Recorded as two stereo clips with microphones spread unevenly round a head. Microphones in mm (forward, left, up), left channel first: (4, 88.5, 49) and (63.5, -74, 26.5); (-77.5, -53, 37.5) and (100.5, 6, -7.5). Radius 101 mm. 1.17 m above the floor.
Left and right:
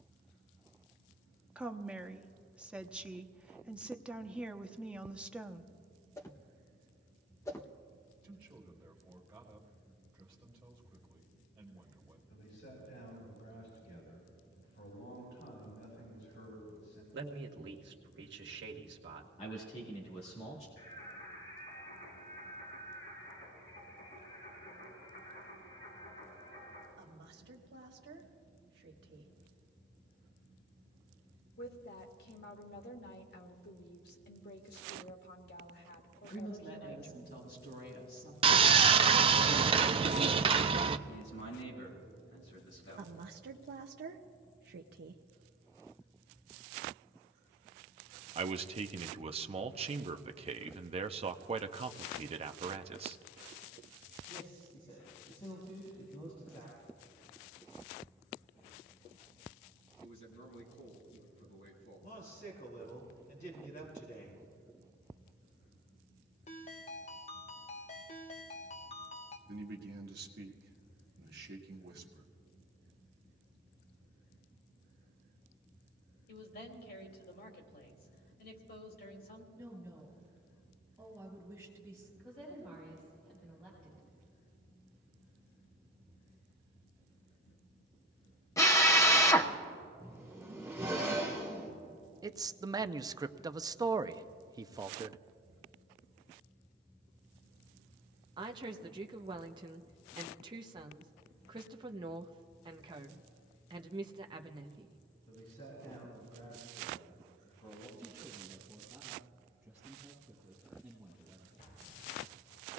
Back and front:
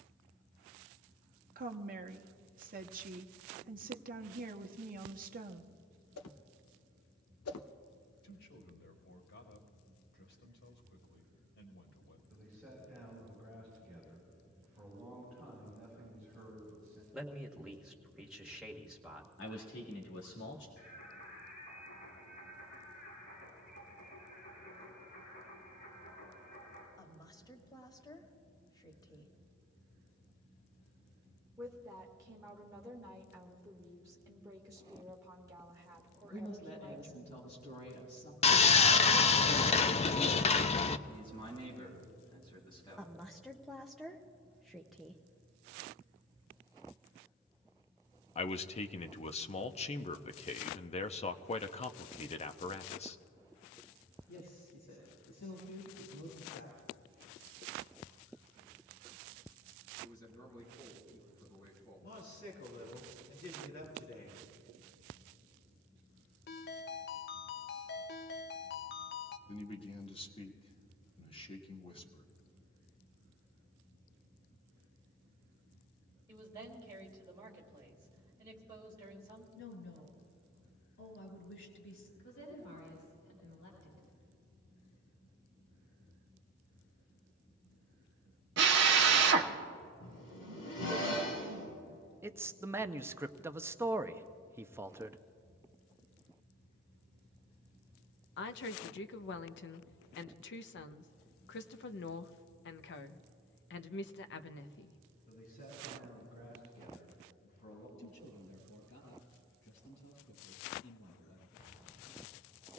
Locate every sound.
1.6 s a woman speaking: 10° left, 0.9 m
6.2 s a whoosh: 175° right, 0.8 m
8.2 s a man speaking: 150° right, 4.5 m
12.3 s a man speaking: 105° left, 5 m
17.1 s a man speaking: 70° right, 1.6 m
19.4 s a man speaking: 165° left, 2.0 m
20.8 s singing: 150° left, 6 m
27.0 s a woman speaking: 90° right, 1.7 m
31.6 s a woman speaking: 90° left, 1.8 m
36.3 s a woman speaking: 140° left, 5.5 m
38.4 s sawing: 100° right, 0.5 m
41.1 s a man speaking: 130° left, 6.5 m
43.0 s a woman speaking: 65° right, 0.6 m
48.4 s a man speaking: 105° right, 0.7 m
54.3 s a man speaking: 175° left, 6 m
60.0 s a man speaking: 125° left, 6 m
62.0 s a man speaking: 160° left, 6 m
66.5 s a ringtone: 165° left, 0.6 m
69.5 s a man speaking: 100° right, 1.6 m
76.3 s a man speaking: 85° left, 2.5 m
79.5 s a woman speaking: 145° right, 5 m
82.2 s a woman speaking: 165° right, 5.5 m
88.6 s a drill: 50° left, 0.9 m
90.0 s a zipper: 155° right, 6.5 m
92.2 s a man speaking: 30° right, 0.6 m
98.4 s a woman speaking: 135° right, 0.7 m
105.3 s a man speaking: 170° left, 6 m
108.0 s a man speaking: 155° right, 7 m
111.6 s an explosion: 155° left, 5 m